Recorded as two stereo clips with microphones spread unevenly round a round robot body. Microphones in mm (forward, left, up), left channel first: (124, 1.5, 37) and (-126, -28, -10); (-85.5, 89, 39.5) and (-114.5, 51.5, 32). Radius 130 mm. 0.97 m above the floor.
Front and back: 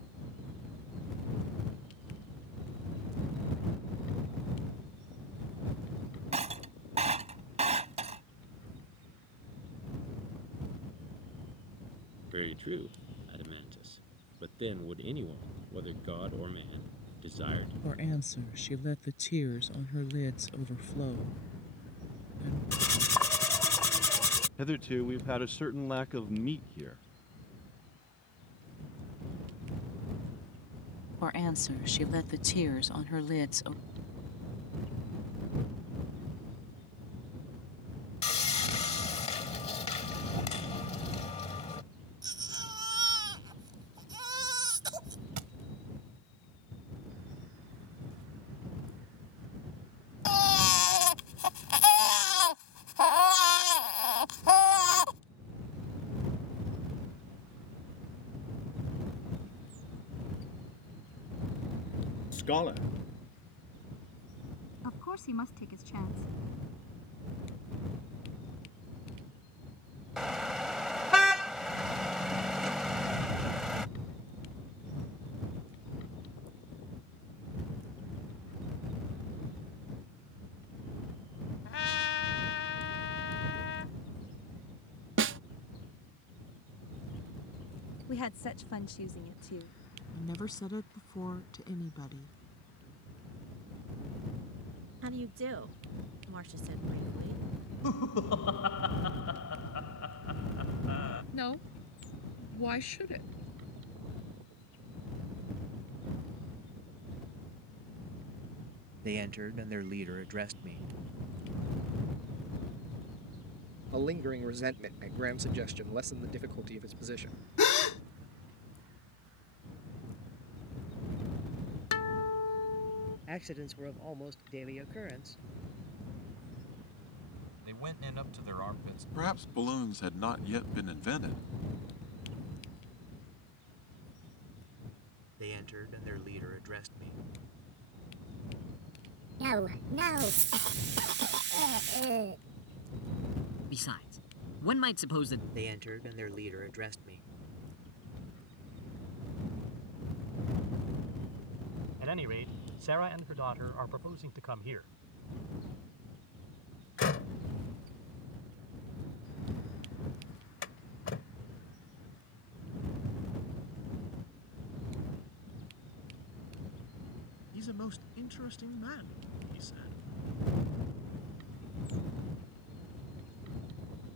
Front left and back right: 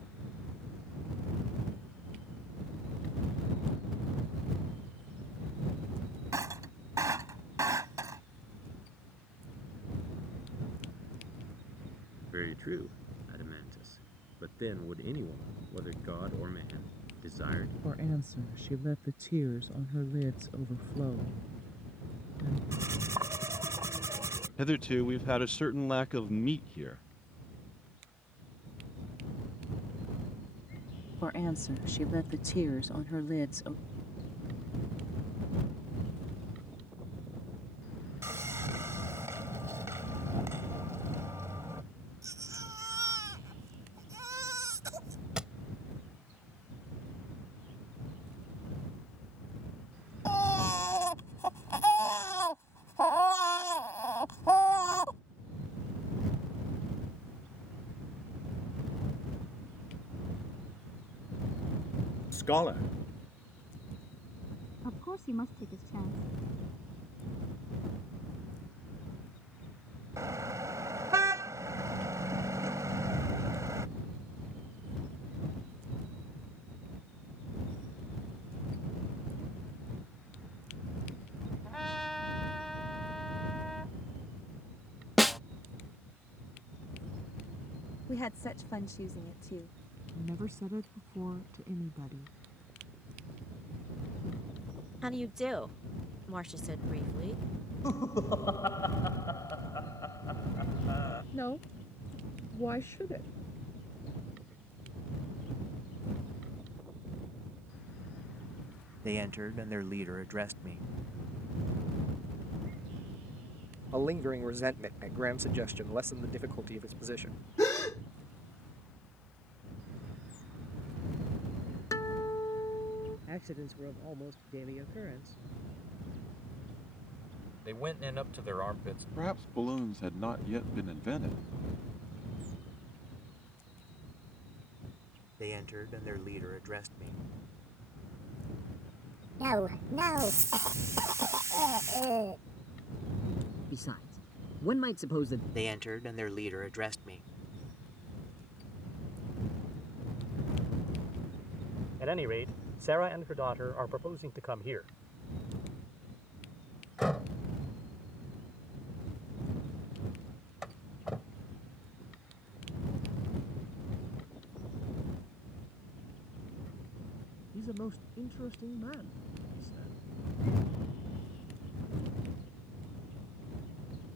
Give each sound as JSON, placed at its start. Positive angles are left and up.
{"t": 6.3, "sound": "breaking glass", "azimuth_deg": -105}
{"t": 12.3, "sound": "a man speaking", "azimuth_deg": -105}
{"t": 17.8, "sound": "a woman speaking", "azimuth_deg": -55}
{"t": 22.7, "sound": "cutlery clinking", "azimuth_deg": -75}
{"t": 24.6, "sound": "a man speaking", "azimuth_deg": 110}
{"t": 31.2, "sound": "a woman speaking", "azimuth_deg": 0}
{"t": 38.2, "sound": "sawing", "azimuth_deg": -60}
{"t": 42.2, "sound": "a baby crying", "azimuth_deg": -95}
{"t": 45.4, "sound": "a thud", "azimuth_deg": 160}
{"t": 50.2, "sound": "a baby crying", "azimuth_deg": -15}
{"t": 62.3, "sound": "a man speaking", "azimuth_deg": 70}
{"t": 64.8, "sound": "a woman speaking", "azimuth_deg": -10}
{"t": 70.2, "sound": "a car horn", "azimuth_deg": -80}
{"t": 81.7, "sound": "a trumpet", "azimuth_deg": -35}
{"t": 85.2, "sound": "a snare drum", "azimuth_deg": 145}
{"t": 88.1, "sound": "a woman speaking", "azimuth_deg": 45}
{"t": 90.2, "sound": "a woman speaking", "azimuth_deg": -70}
{"t": 95.0, "sound": "a woman speaking", "azimuth_deg": 155}
{"t": 97.8, "sound": "laughter", "azimuth_deg": 40}
{"t": 101.3, "sound": "a woman speaking", "azimuth_deg": -20}
{"t": 109.0, "sound": "a man speaking", "azimuth_deg": -130}
{"t": 113.9, "sound": "a man speaking", "azimuth_deg": -135}
{"t": 117.6, "sound": "a gasp", "azimuth_deg": 5}
{"t": 121.9, "sound": "a guitar", "azimuth_deg": 25}
{"t": 123.3, "sound": "a man speaking", "azimuth_deg": -85}
{"t": 127.6, "sound": "a man speaking", "azimuth_deg": 180}
{"t": 129.2, "sound": "a man speaking", "azimuth_deg": -25}
{"t": 135.4, "sound": "a man speaking", "azimuth_deg": -140}
{"t": 139.4, "sound": "a cough", "azimuth_deg": -130}
{"t": 143.7, "sound": "a man speaking", "azimuth_deg": 0}
{"t": 145.5, "sound": "a man speaking", "azimuth_deg": 135}
{"t": 152.0, "sound": "a man speaking", "azimuth_deg": -155}
{"t": 157.0, "sound": "a door slam", "azimuth_deg": -40}
{"t": 167.5, "sound": "a man speaking", "azimuth_deg": -15}